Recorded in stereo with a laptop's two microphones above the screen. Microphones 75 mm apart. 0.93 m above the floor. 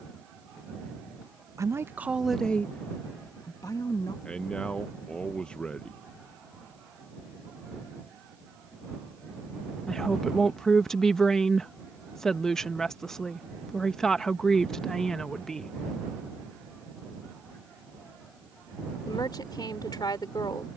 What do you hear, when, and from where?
1.6 s a woman speaking: 45° right (ahead or behind); by 4.2 s 55° left (ahead or behind)
4.2 s a man speaking: 15° left (ahead or behind)
9.9 s a woman speaking: 5° left (ahead or behind)
19.1 s a woman speaking: 65° left (ahead or behind)